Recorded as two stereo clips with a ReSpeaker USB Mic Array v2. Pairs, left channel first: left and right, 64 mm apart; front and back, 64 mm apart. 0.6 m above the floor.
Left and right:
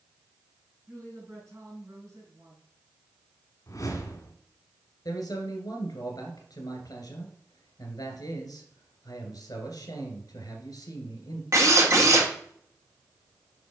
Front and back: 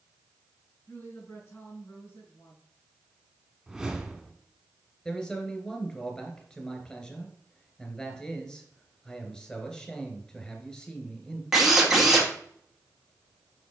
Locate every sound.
0.9 s a woman speaking: 55° right, 4.5 m
3.7 s a whoosh: 100° left, 1.4 m
5.0 s a man speaking: 75° left, 2.5 m
11.5 s a drill: 95° right, 1.9 m